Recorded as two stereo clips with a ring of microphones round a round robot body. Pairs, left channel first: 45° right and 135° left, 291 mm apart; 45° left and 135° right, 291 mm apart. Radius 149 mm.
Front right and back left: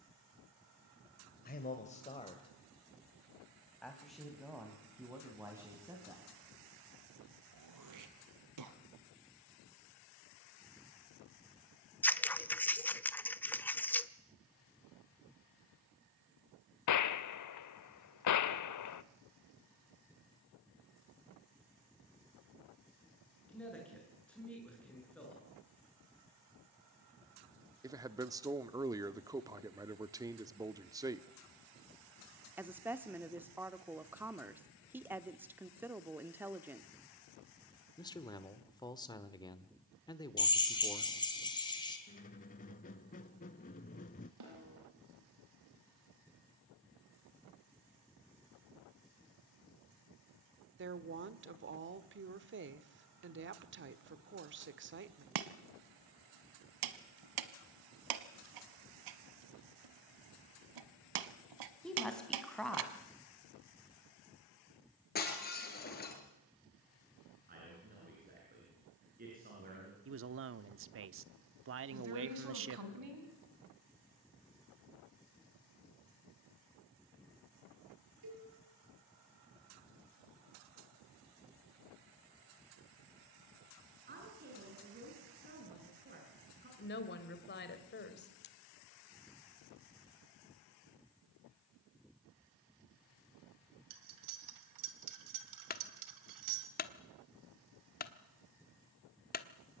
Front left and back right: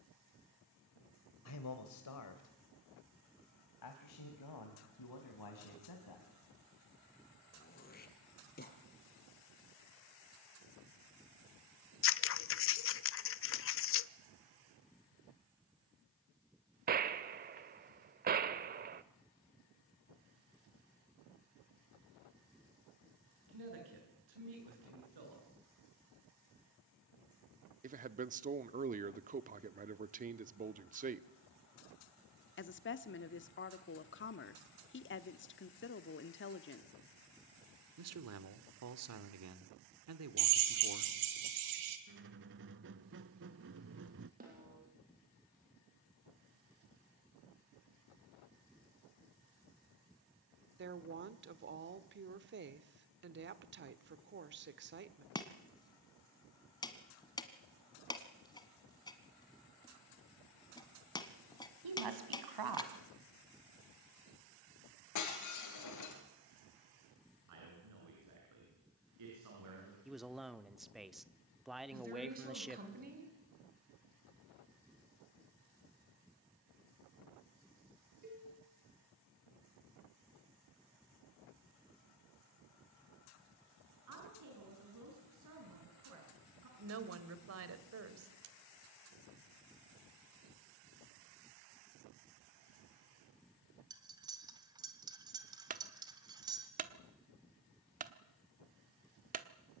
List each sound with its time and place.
1.4 s a man speaking: 15° left, 1.9 m; by 6.3 s 55° left, 3.5 m
7.5 s throat clearing: 105° left, 2 m
12.0 s scissors: 35° left, 0.6 m
16.9 s a gunshot: 75° right, 0.9 m
23.5 s a man speaking: 130° right, 8.5 m
27.8 s a man speaking: 160° right, 0.7 m
32.6 s a woman speaking: 55° left, 0.8 m
38.0 s a man speaking: 120° right, 1.4 m
40.4 s a drill: 120° right, 3 m
42.1 s a squeak: 100° right, 0.5 m
44.4 s a snare drum: 160° left, 6.5 m
50.8 s a woman speaking: straight behind, 1.2 m
55.4 s chopping: 120° left, 1.5 m
61.8 s a woman speaking: 135° right, 3.5 m
65.2 s breaking glass: 15° left, 4 m
67.5 s a man speaking: 165° right, 7 m
70.0 s a man speaking: 135° left, 0.9 m
71.9 s a woman speaking: 165° left, 4.5 m
78.2 s a cowbell: 165° left, 9.5 m
84.1 s a woman speaking: 165° right, 6.5 m
86.8 s a woman speaking: 95° right, 2.5 m
88.4 s cutlery clinking: 95° right, 1.3 m
93.9 s cutlery clinking: 150° left, 1.9 m
95.7 s a clunk: 85° right, 1.3 m